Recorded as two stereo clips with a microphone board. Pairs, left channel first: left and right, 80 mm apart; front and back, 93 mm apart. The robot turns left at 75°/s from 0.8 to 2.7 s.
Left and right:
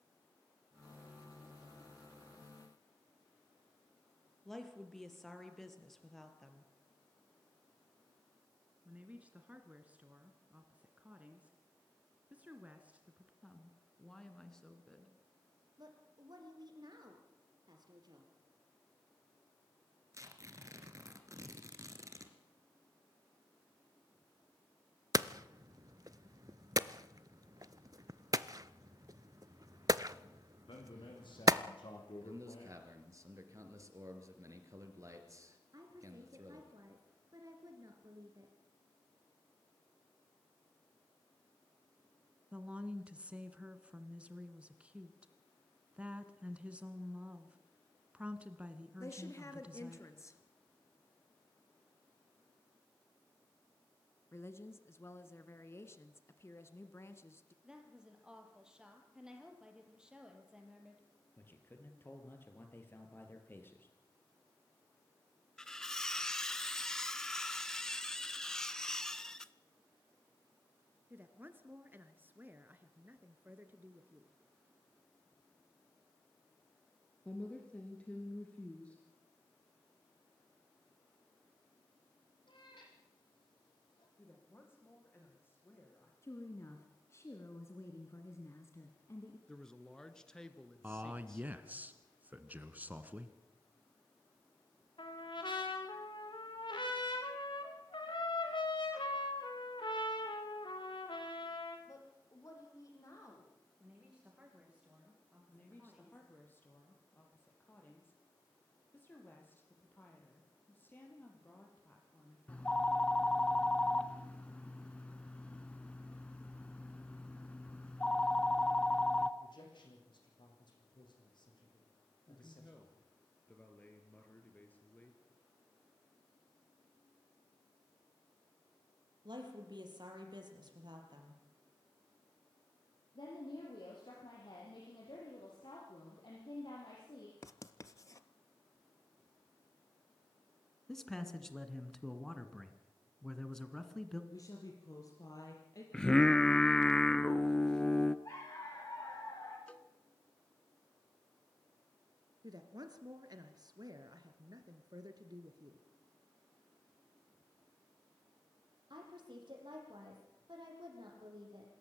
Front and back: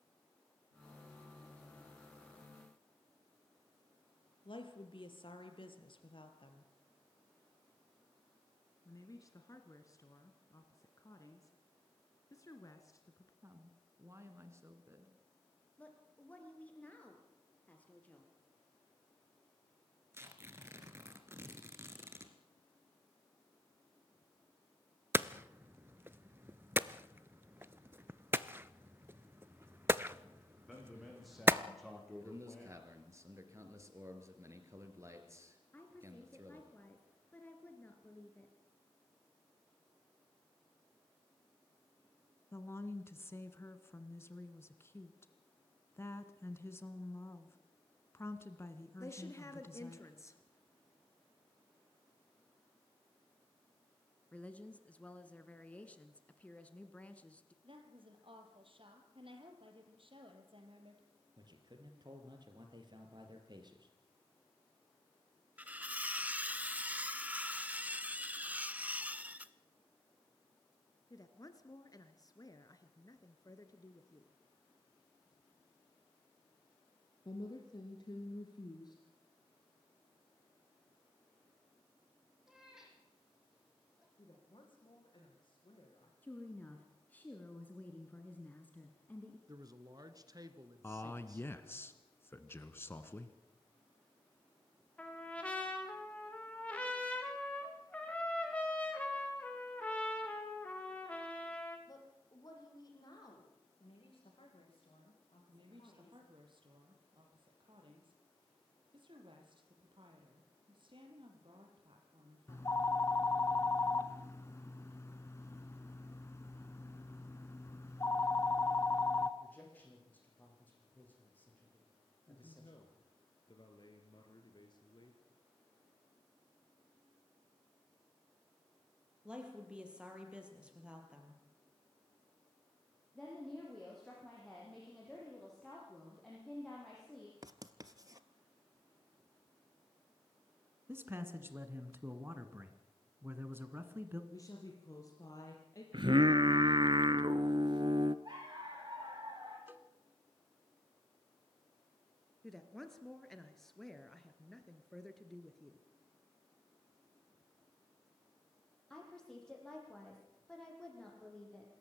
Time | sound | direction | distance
4.5 | a woman speaking | 5° left | 2.5 m
8.8 | a woman speaking | 25° right | 1.9 m
13.4 | a woman speaking | 165° left | 1.8 m
15.8 | a woman speaking | 75° right | 3.5 m
20.1 | tearing paper | 125° right | 1.8 m
25.1 | hammering | 120° right | 0.6 m
30.7 | a man speaking | 90° left | 7 m
32.2 | a man speaking | 130° right | 3 m
35.7 | a woman speaking | 65° right | 2 m
42.5 | a woman speaking | 30° right | 1.5 m
49.0 | a woman speaking | 50° left | 2.5 m
54.3 | a woman speaking | 65° left | 1.3 m
57.6 | a woman speaking | 170° right | 4 m
61.4 | a man speaking | 150° left | 3.5 m
65.6 | cutlery clinking | 155° left | 0.7 m
71.1 | a woman speaking | 30° right | 1.9 m
77.2 | a woman speaking | 20° left | 2 m
82.5 | a cat meowing | 95° left | 4.5 m
84.2 | a woman speaking | 30° left | 7 m
86.2 | a woman speaking | 60° left | 2.0 m
89.5 | a man speaking | 170° left | 1.6 m
90.8 | a man speaking | 40° right | 1.4 m
95.0 | a trumpet | 75° left | 3.5 m
101.9 | a woman speaking | 45° left | 6.5 m
103.8 | a woman speaking | 15° right | 9 m
105.5 | a woman speaking | 155° left | 4 m
112.5 | a phone ringing | 30° left | 1.2 m
119.4 | a man speaking | 70° left | 6.5 m
122.3 | a man speaking | 25° left | 2.5 m
129.2 | a woman speaking | 100° right | 4 m
133.2 | a woman speaking | 85° left | 5.5 m
137.4 | writing | 135° left | 0.9 m
140.9 | a man speaking | 170° left | 1.7 m
144.3 | a woman speaking | 50° left | 3.5 m
145.9 | singing | 170° left | 0.8 m
148.2 | a dog barking | 135° left | 9 m
149.7 | a cowbell | 145° left | 0.9 m
152.4 | a woman speaking | 85° right | 2 m
158.9 | a woman speaking | 80° right | 6.5 m